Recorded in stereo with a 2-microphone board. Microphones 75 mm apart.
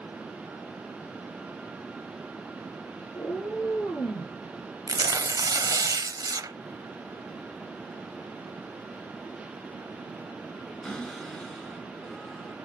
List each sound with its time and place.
3.1 s a cat meowing: 75° left (ahead or behind), 4.5 m; by 4.3 s 80° left, 3.5 m
4.9 s tearing paper: 55° right (ahead or behind), 0.6 m
10.8 s a cupboard door: 5° left (ahead or behind), 3 m